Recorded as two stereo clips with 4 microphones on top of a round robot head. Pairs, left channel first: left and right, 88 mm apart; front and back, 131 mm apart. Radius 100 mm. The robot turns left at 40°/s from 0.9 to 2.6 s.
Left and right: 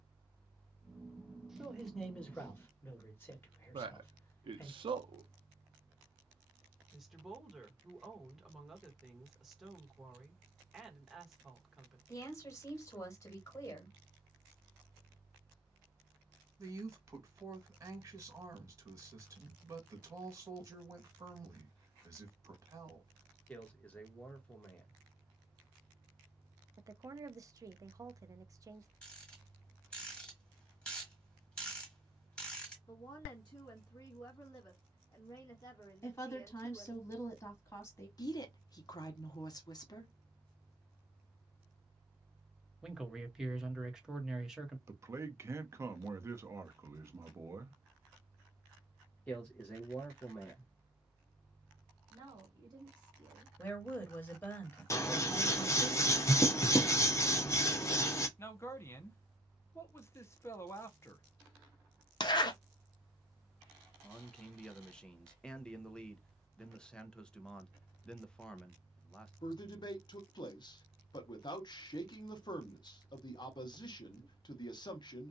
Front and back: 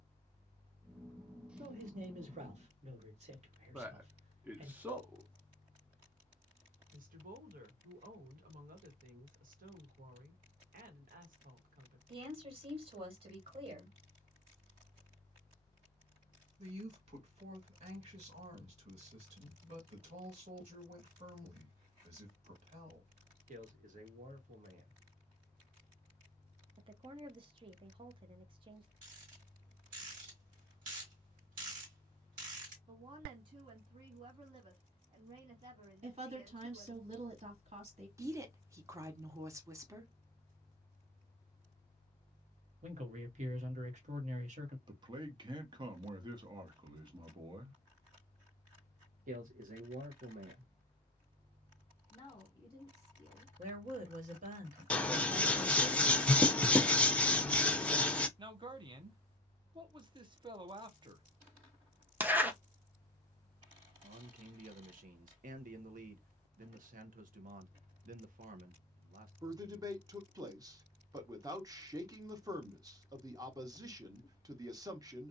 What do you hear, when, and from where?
1.6 s a man speaking: 170° right, 1.5 m; by 4.7 s 150° left, 1.5 m
3.7 s a man speaking: 105° right, 0.6 m
6.9 s a woman speaking: 175° right, 1.2 m
12.1 s a woman speaking: 145° left, 1.8 m
16.6 s a man speaking: 145° right, 1.6 m
23.5 s a man speaking: 165° left, 1.2 m
26.8 s a woman speaking: 135° right, 0.6 m
29.0 s a rattle: 165° left, 1.6 m
32.9 s a woman speaking: 125° left, 1.5 m
36.0 s a woman speaking: 145° left, 1.9 m
38.2 s a woman speaking: 115° left, 1.1 m
42.8 s a man speaking: 175° right, 1.1 m
44.9 s a man speaking: 140° right, 0.8 m
49.3 s a man speaking: 160° left, 0.8 m
52.1 s a woman speaking: 55° right, 1.0 m
53.6 s a woman speaking: 160° left, 1.5 m
54.9 s scissors: 75° left, 0.6 m
58.4 s a man speaking: 140° left, 0.8 m
62.2 s a zipper: 105° left, 0.8 m
64.0 s a man speaking: 170° left, 0.8 m
69.4 s a man speaking: 120° left, 1.0 m